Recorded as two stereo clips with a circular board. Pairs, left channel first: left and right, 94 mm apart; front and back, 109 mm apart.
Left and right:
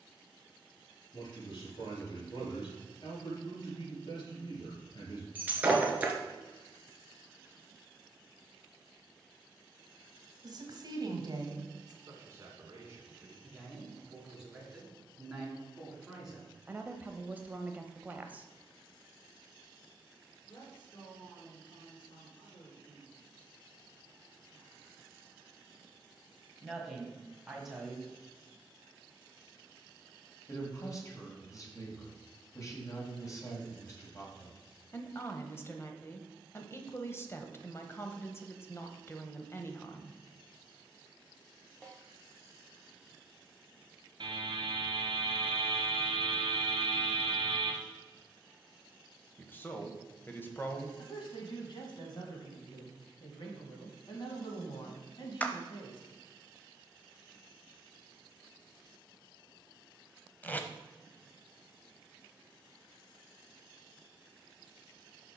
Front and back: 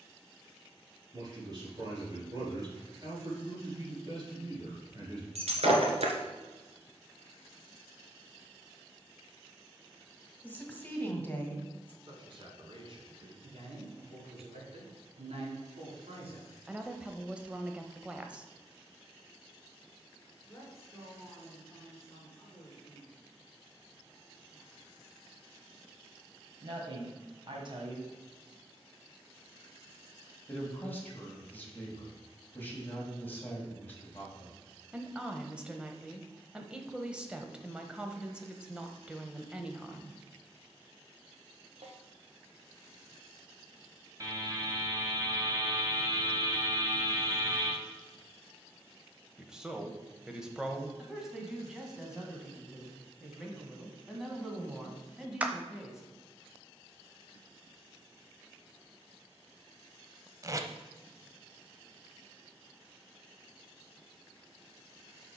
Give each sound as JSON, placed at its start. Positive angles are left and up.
{"t": 1.1, "sound": "a man speaking", "azimuth_deg": 125, "distance_m": 4.0}
{"t": 5.3, "sound": "breaking glass", "azimuth_deg": -165, "distance_m": 1.5}
{"t": 10.4, "sound": "a woman speaking", "azimuth_deg": -70, "distance_m": 1.6}
{"t": 12.0, "sound": "a man speaking", "azimuth_deg": -145, "distance_m": 2.5}
{"t": 13.4, "sound": "a man speaking", "azimuth_deg": -175, "distance_m": 3.5}
{"t": 16.7, "sound": "a woman speaking", "azimuth_deg": -120, "distance_m": 0.9}
{"t": 20.5, "sound": "a woman speaking", "azimuth_deg": 65, "distance_m": 3.5}
{"t": 26.6, "sound": "a woman speaking", "azimuth_deg": -175, "distance_m": 2.0}
{"t": 30.5, "sound": "a man speaking", "azimuth_deg": 65, "distance_m": 1.9}
{"t": 34.9, "sound": "a woman speaking", "azimuth_deg": 110, "distance_m": 1.0}
{"t": 41.8, "sound": "a snare drum", "azimuth_deg": 165, "distance_m": 1.6}
{"t": 44.2, "sound": "a buzzer", "azimuth_deg": -120, "distance_m": 2.5}
{"t": 49.4, "sound": "a man speaking", "azimuth_deg": 110, "distance_m": 1.1}
{"t": 51.0, "sound": "a woman speaking", "azimuth_deg": 95, "distance_m": 2.0}
{"t": 55.4, "sound": "a clap", "azimuth_deg": 130, "distance_m": 0.9}
{"t": 60.4, "sound": "tape being pulled", "azimuth_deg": 150, "distance_m": 0.8}